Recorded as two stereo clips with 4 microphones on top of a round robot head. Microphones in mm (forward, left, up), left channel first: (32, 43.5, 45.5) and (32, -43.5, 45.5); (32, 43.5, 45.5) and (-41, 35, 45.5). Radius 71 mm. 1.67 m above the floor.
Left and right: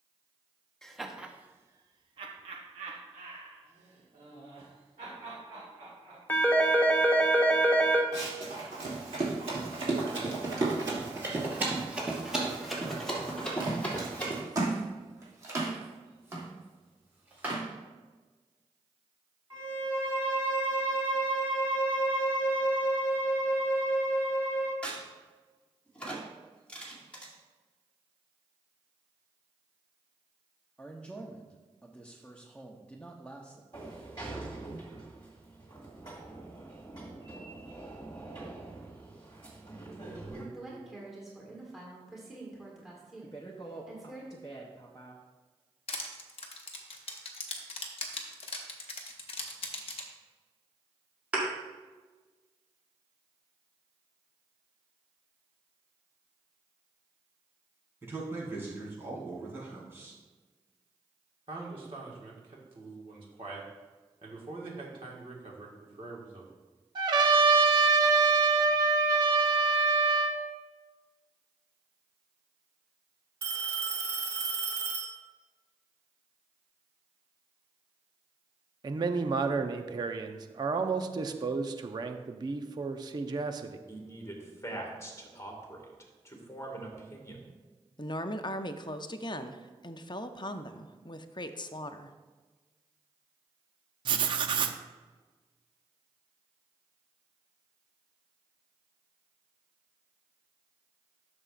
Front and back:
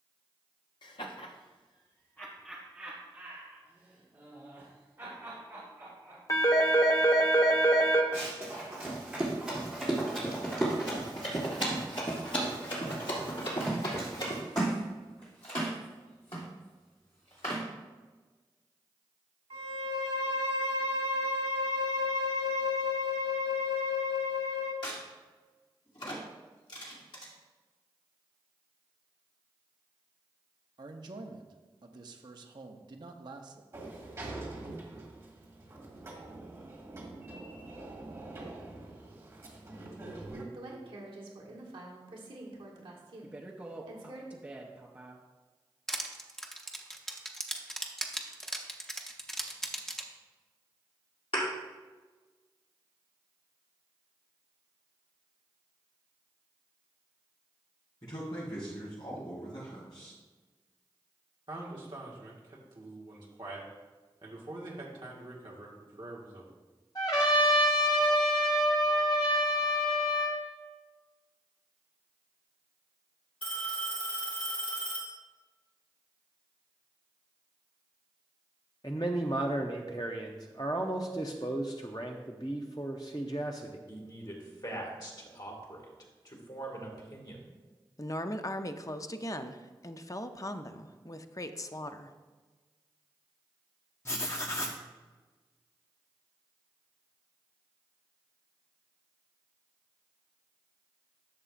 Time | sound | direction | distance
0.8 | laughter | 10° left | 0.8 m
6.3 | a phone ringing | 30° left | 0.7 m
8.1 | running footsteps | 105° right | 3.5 m
13.6 | footsteps | 70° right | 2.5 m
19.5 | a violin | 150° right | 3.5 m
24.8 | a crack | 15° left | 2 m
30.8 | a man speaking | 170° left | 0.7 m
33.7 | a sliding door | 150° left | 1.6 m
40.5 | a woman speaking | 175° right | 1.6 m
43.2 | a woman speaking | 135° left | 0.6 m
45.9 | crushing | 90° left | 0.8 m
51.3 | a thud | 15° right | 1.9 m
58.0 | a man speaking | 25° right | 3.5 m
61.5 | a man speaking | 130° right | 1.6 m
67.0 | a trumpet | 50° right | 0.8 m
73.4 | a phone ringing | 40° right | 1.7 m
78.8 | a man speaking | 50° right | 0.6 m
83.9 | a man speaking | 35° left | 1.9 m
88.0 | a woman speaking | 50° left | 0.5 m
94.0 | writing | 55° right | 0.5 m